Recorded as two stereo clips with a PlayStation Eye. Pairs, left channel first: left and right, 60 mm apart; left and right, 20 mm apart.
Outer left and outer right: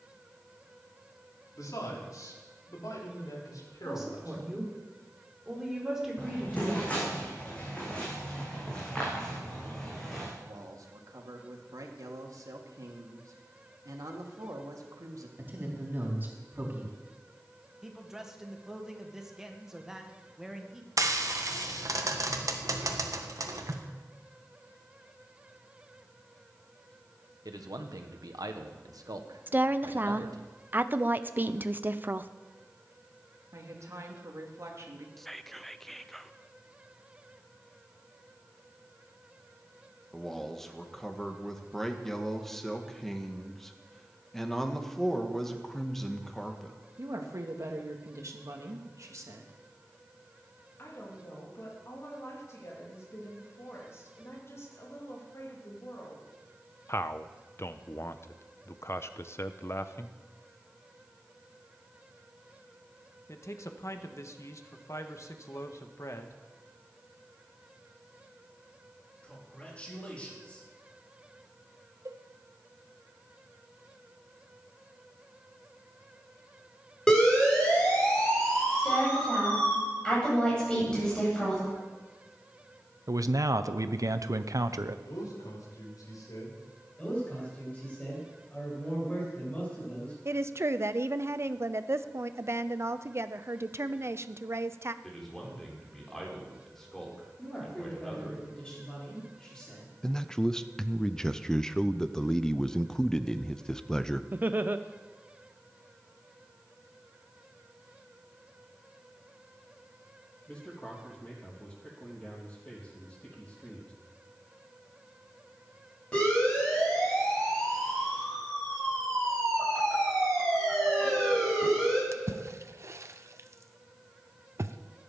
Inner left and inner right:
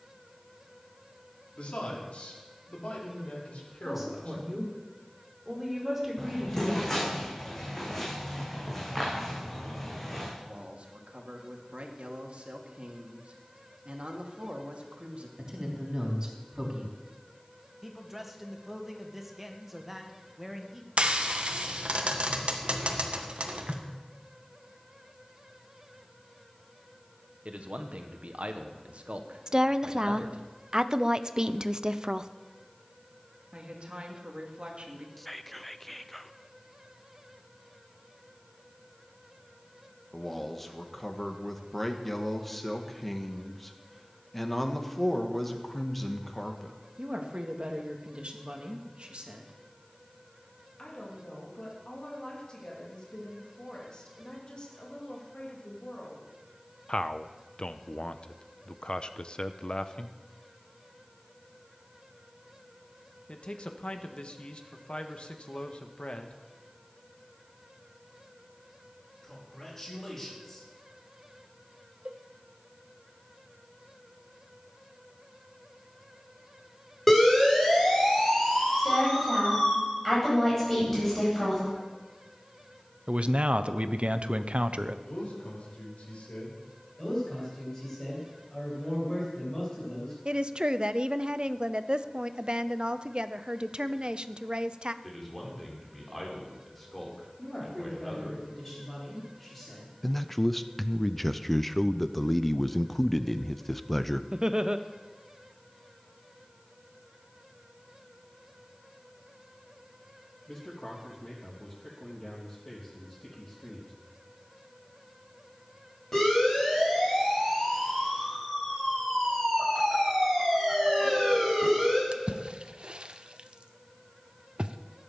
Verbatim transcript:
Besides, the biting neck is I'll support paralyzing. you. Only you must agree to do it now. The walls were covered with bright yellow silk hangings, and on the floor was crimson. Attendant unknowns, poking. People dressed in the clothing of this gens or that, wearing equal. It is one thing to be idle and skulk. Stir in the flour. Add the whites beaten to a stiff froth. I had time for reflection. The walls were covered with bright yellow silk hangings, and on the floor was a crimson carpet. You are free to better your condition, Bunny, she said. I don't know, but all our life together has been in the forest, and I'm just a little afraid of the world. How? Don't want it, Lukashka said, laughing. It takes a pint of this yeast for five or six loaves of bread. Congratulations. Stir in the flour. Add the whites beaten to a stiff froth. It was now that we began to encounter it. Those costumes, he said. Those costumes, he said, are of more worth than most of those. It is true that even had England at this point abandoned altogether her determination to raise tax. It is one thing to be idle and skulk. You are free to better your condition, Bunny, she said. The naturalist's angry gesture showed that the lady was included in his displeasure. Mister Crocker's makeup was trickling down his face in sticky streams.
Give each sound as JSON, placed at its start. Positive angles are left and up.
{"t": 1.6, "sound": "a man speaking", "side_deg": 70, "distance_m": 4.0}
{"t": 3.8, "sound": "a woman speaking", "side_deg": -5, "distance_m": 5.0}
{"t": 6.2, "sound": "footsteps", "side_deg": 25, "distance_m": 6.5}
{"t": 10.4, "sound": "a man speaking", "side_deg": -70, "distance_m": 2.0}
{"t": 15.4, "sound": "a man speaking", "side_deg": -30, "distance_m": 4.0}
{"t": 17.8, "sound": "a man speaking", "side_deg": -10, "distance_m": 1.8}
{"t": 21.0, "sound": "frying", "side_deg": -60, "distance_m": 1.6}
{"t": 27.4, "sound": "a man speaking", "side_deg": -85, "distance_m": 1.6}
{"t": 29.5, "sound": "a woman speaking", "side_deg": -30, "distance_m": 0.7}
{"t": 33.5, "sound": "a woman speaking", "side_deg": -55, "distance_m": 2.5}
{"t": 35.2, "sound": "whispering", "side_deg": 5, "distance_m": 0.8}
{"t": 40.1, "sound": "a man speaking", "side_deg": 5, "distance_m": 1.6}
{"t": 47.0, "sound": "a woman speaking", "side_deg": -55, "distance_m": 2.0}
{"t": 50.8, "sound": "a woman speaking", "side_deg": 45, "distance_m": 3.5}
{"t": 56.9, "sound": "a man speaking", "side_deg": 45, "distance_m": 0.8}
{"t": 63.3, "sound": "a man speaking", "side_deg": 55, "distance_m": 1.4}
{"t": 69.2, "sound": "a man speaking", "side_deg": 20, "distance_m": 4.0}
{"t": 72.0, "sound": "a cowbell", "side_deg": -60, "distance_m": 1.1}
{"t": 77.1, "sound": "a siren", "side_deg": 10, "distance_m": 8.5}
{"t": 78.8, "sound": "a woman speaking", "side_deg": 10, "distance_m": 10.0}
{"t": 83.1, "sound": "a man speaking", "side_deg": -65, "distance_m": 0.9}
{"t": 85.0, "sound": "a man speaking", "side_deg": 75, "distance_m": 5.5}
{"t": 87.0, "sound": "a man speaking", "side_deg": 20, "distance_m": 9.5}
{"t": 90.2, "sound": "a woman speaking", "side_deg": -45, "distance_m": 0.7}
{"t": 95.0, "sound": "a man speaking", "side_deg": 5, "distance_m": 4.5}
{"t": 97.4, "sound": "a woman speaking", "side_deg": 15, "distance_m": 4.0}
{"t": 100.0, "sound": "a man speaking", "side_deg": 10, "distance_m": 0.6}
{"t": 104.3, "sound": "laughter", "side_deg": -30, "distance_m": 0.6}
{"t": 110.5, "sound": "a man speaking", "side_deg": 20, "distance_m": 3.5}
{"t": 116.1, "sound": "a siren", "side_deg": 15, "distance_m": 10.0}
{"t": 122.1, "sound": "a splash", "side_deg": -50, "distance_m": 0.6}